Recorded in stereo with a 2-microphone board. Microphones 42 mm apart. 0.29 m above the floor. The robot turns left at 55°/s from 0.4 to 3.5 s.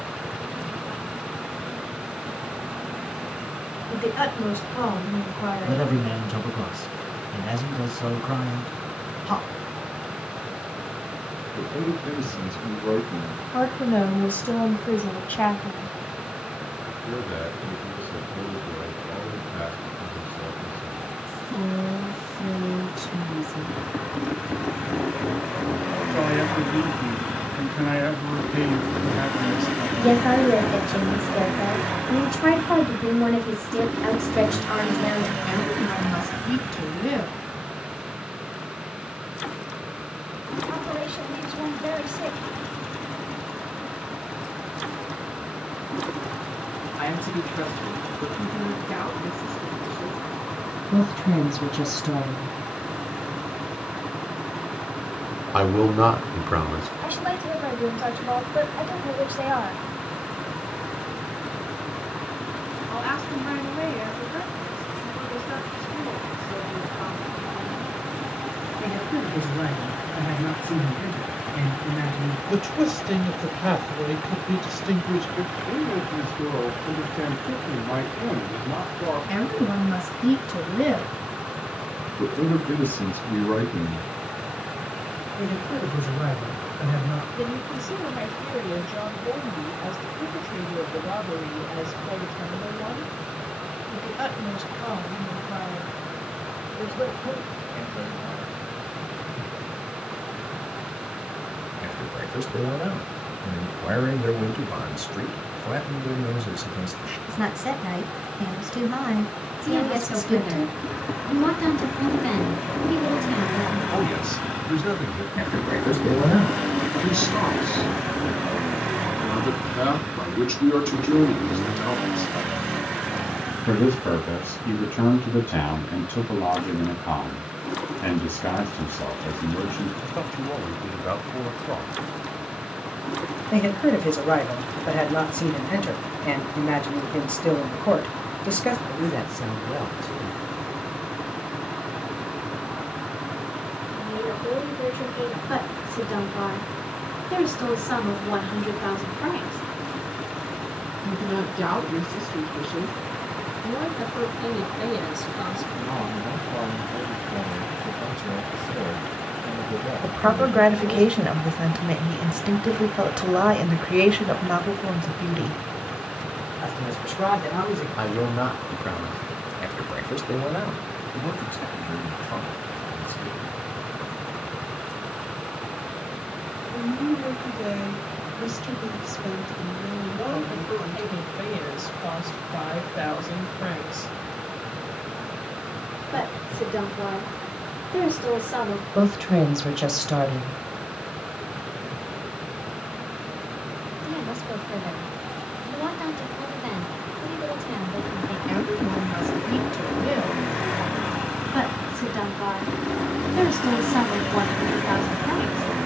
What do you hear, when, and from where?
3.9 s a woman speaking: 55° left (ahead or behind), 2.5 m
5.6 s a man speaking: centre (ahead or behind), 1.8 m
11.6 s a man speaking: 20° left (ahead or behind), 4.5 m
13.5 s a woman speaking: 40° left (ahead or behind), 1.6 m
16.9 s a man speaking: 40° left (ahead or behind), 4.5 m
21.3 s a woman speaking: 5° left (ahead or behind), 3 m
26.1 s a man speaking: 10° left (ahead or behind), 2 m
30.0 s a woman speaking: 15° left (ahead or behind), 1.4 m
35.5 s a woman speaking: 10° left (ahead or behind), 3 m
40.7 s a woman speaking: 25° right (ahead or behind), 1.1 m
47.0 s a man speaking: 40° left (ahead or behind), 2.5 m
48.4 s a woman speaking: 10° left (ahead or behind), 4.5 m
50.9 s a woman speaking: 5° left (ahead or behind), 4.5 m
55.5 s a man speaking: centre (ahead or behind), 1.0 m
57.0 s a woman speaking: 30° right (ahead or behind), 1.0 m
62.9 s a woman speaking: 25° left (ahead or behind), 2.5 m
68.8 s a man speaking: 35° left (ahead or behind), 4.5 m
72.5 s a man speaking: 5° right (ahead or behind), 1.2 m
75.4 s a man speaking: 30° left (ahead or behind), 4.5 m
79.3 s a woman speaking: 15° left (ahead or behind), 4.5 m
82.2 s a man speaking: 45° left (ahead or behind), 2 m
85.4 s a man speaking: 45° left (ahead or behind), 3.5 m
87.3 s a woman speaking: centre (ahead or behind), 4 m
93.9 s a woman speaking: centre (ahead or behind), 2 m
96.8 s a man speaking: 35° left (ahead or behind), 1.7 m
101.8 s a man speaking: 5° right (ahead or behind), 1.6 m
107.3 s a woman speaking: 15° right (ahead or behind), 1.5 m
109.7 s a woman speaking: 20° left (ahead or behind), 3 m
113.9 s a man speaking: 20° left (ahead or behind), 1.8 m
115.3 s a man speaking: 55° left (ahead or behind), 2 m
116.9 s a man speaking: 25° left (ahead or behind), 2.5 m
123.7 s a man speaking: 55° left (ahead or behind), 1.6 m
130.0 s a man speaking: 20° left (ahead or behind), 0.9 m
133.5 s a man speaking: 30° left (ahead or behind), 1.3 m
138.9 s a man speaking: 10° left (ahead or behind), 1.5 m
144.0 s a woman speaking: 50° left (ahead or behind), 3 m
145.5 s a woman speaking: 25° left (ahead or behind), 3.5 m
151.1 s a woman speaking: 5° right (ahead or behind), 4 m
153.6 s a woman speaking: centre (ahead or behind), 3.5 m
155.8 s a man speaking: 10° left (ahead or behind), 4.5 m
160.0 s a woman speaking: 25° right (ahead or behind), 0.9 m
166.6 s a man speaking: 20° left (ahead or behind), 4.5 m
168.0 s a man speaking: 30° left (ahead or behind), 1.0 m
169.6 s a man speaking: 15° left (ahead or behind), 1.0 m
171.1 s a man speaking: 50° left (ahead or behind), 1.8 m
176.7 s a woman speaking: 5° right (ahead or behind), 1.4 m
180.1 s a woman speaking: 10° left (ahead or behind), 5 m
186.1 s a woman speaking: 30° left (ahead or behind), 4.5 m
188.9 s a woman speaking: 10° right (ahead or behind), 1.3 m
194.0 s a woman speaking: 10° right (ahead or behind), 1.3 m
198.5 s a woman speaking: 10° left (ahead or behind), 1.8 m
201.5 s a woman speaking: 20° left (ahead or behind), 2 m